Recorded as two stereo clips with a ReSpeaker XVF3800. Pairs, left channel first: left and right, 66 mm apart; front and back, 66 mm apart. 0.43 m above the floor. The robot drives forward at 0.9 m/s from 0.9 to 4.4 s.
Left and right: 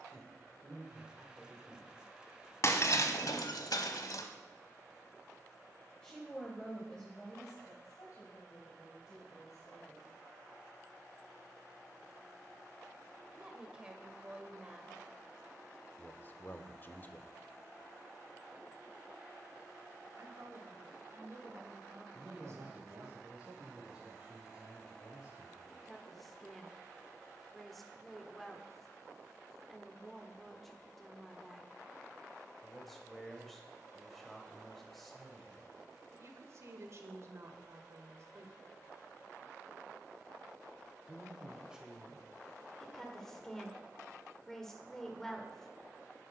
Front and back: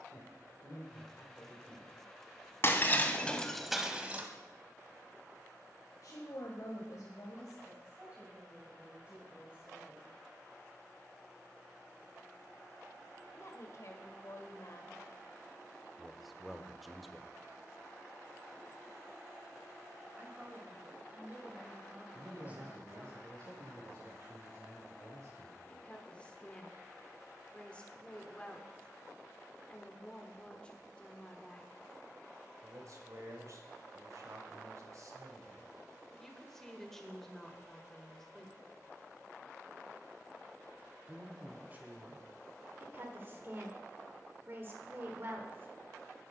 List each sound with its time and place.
0.1 s a man speaking: 15° right, 2.0 m; by 2.0 s 40° right, 1.4 m
2.6 s breaking glass: 45° left, 1.4 m; by 4.3 s 120° left, 1.2 m
6.0 s a woman speaking: 15° left, 2.0 m
7.7 s a woman speaking: 115° left, 2 m
13.3 s a woman speaking: 20° right, 1.7 m
16.0 s a man speaking: 90° left, 0.8 m
20.2 s a woman speaking: 120° right, 2 m
22.1 s a man speaking: 165° right, 6.5 m
25.7 s a woman speaking: 5° left, 1.2 m
32.6 s a man speaking: 175° left, 2 m
36.1 s a woman speaking: 80° right, 1.6 m
41.1 s a man speaking: 155° right, 1.0 m
42.8 s a woman speaking: 170° left, 1.6 m